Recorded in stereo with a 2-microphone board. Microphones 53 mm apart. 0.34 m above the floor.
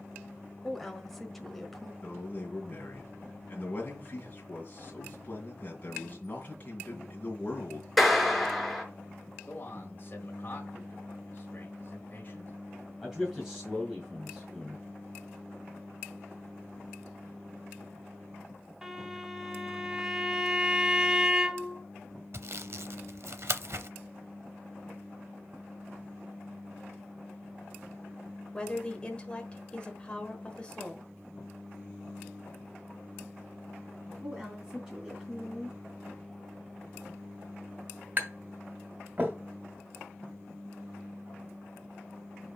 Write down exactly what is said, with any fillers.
Oh, Alan said Julia told me. No, they were married. And the wedding feast was so splendid that there was not a kingdom in the world. Go on, said McCock, restraining his impatience. I drifted slowly from the schooner. Whether the intellect is a power of the soul. Oh, Alan said Julia told me.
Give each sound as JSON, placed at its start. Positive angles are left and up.
{"t": 0.6, "sound": "a woman speaking", "side_deg": 5, "distance_m": 1.3}
{"t": 2.0, "sound": "a man speaking", "side_deg": 35, "distance_m": 2.5}
{"t": 8.0, "sound": "a clap", "side_deg": 0, "distance_m": 3.5}
{"t": 9.5, "sound": "a man speaking", "side_deg": 35, "distance_m": 1.7}
{"t": 13.0, "sound": "a man speaking", "side_deg": -10, "distance_m": 2.5}
{"t": 18.8, "sound": "a violin", "side_deg": -15, "distance_m": 0.6}
{"t": 22.3, "sound": "sawing", "side_deg": -60, "distance_m": 0.6}
{"t": 28.5, "sound": "a woman speaking", "side_deg": 20, "distance_m": 1.3}
{"t": 34.2, "sound": "a woman speaking", "side_deg": -10, "distance_m": 3.0}
{"t": 38.2, "sound": "tapping", "side_deg": -35, "distance_m": 1.8}